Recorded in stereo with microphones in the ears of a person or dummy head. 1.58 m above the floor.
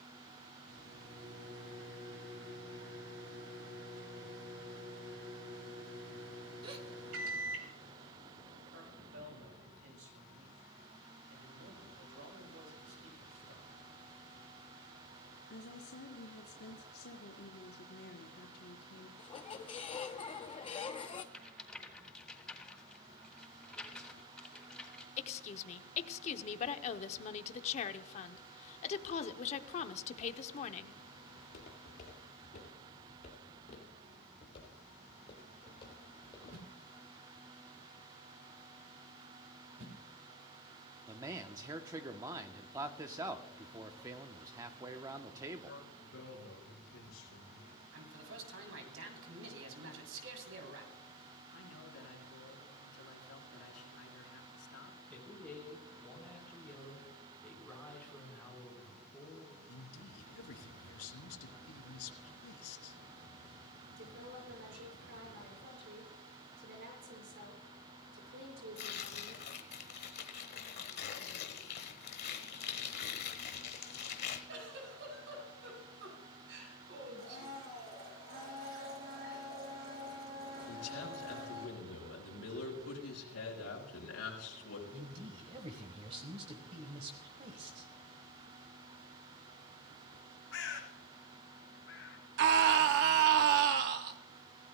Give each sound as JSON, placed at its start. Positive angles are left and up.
{"t": 0.7, "sound": "a microwave", "side_deg": -75, "distance_m": 3.0}
{"t": 6.6, "sound": "a gasp", "side_deg": -30, "distance_m": 0.9}
{"t": 8.7, "sound": "a man speaking", "side_deg": -75, "distance_m": 8.0}
{"t": 15.5, "sound": "a woman speaking", "side_deg": 70, "distance_m": 3.5}
{"t": 19.2, "sound": "a squeak", "side_deg": 20, "distance_m": 0.7}
{"t": 21.3, "sound": "a rattle", "side_deg": 5, "distance_m": 4.0}
{"t": 25.2, "sound": "a woman speaking", "side_deg": 40, "distance_m": 0.8}
{"t": 31.4, "sound": "footsteps", "side_deg": 50, "distance_m": 2.5}
{"t": 36.5, "sound": "a whoosh", "side_deg": -65, "distance_m": 2.5}
{"t": 41.1, "sound": "a man speaking", "side_deg": -20, "distance_m": 0.8}
{"t": 45.6, "sound": "a man speaking", "side_deg": 75, "distance_m": 4.5}
{"t": 47.9, "sound": "a man speaking", "side_deg": -80, "distance_m": 3.5}
{"t": 51.5, "sound": "a man speaking", "side_deg": 85, "distance_m": 4.0}
{"t": 55.1, "sound": "a man speaking", "side_deg": 5, "distance_m": 4.0}
{"t": 59.7, "sound": "a man speaking", "side_deg": 85, "distance_m": 3.0}
{"t": 64.0, "sound": "a woman speaking", "side_deg": -60, "distance_m": 6.0}
{"t": 68.8, "sound": "tearing paper", "side_deg": 50, "distance_m": 1.2}
{"t": 74.5, "sound": "a giggle", "side_deg": -65, "distance_m": 5.5}
{"t": 77.2, "sound": "a blender", "side_deg": -70, "distance_m": 5.5}
{"t": 80.7, "sound": "a man speaking", "side_deg": 85, "distance_m": 5.0}
{"t": 84.9, "sound": "a man speaking", "side_deg": -35, "distance_m": 1.3}
{"t": 90.5, "sound": "a bird", "side_deg": 65, "distance_m": 7.5}
{"t": 92.4, "sound": "a scream", "side_deg": -60, "distance_m": 0.6}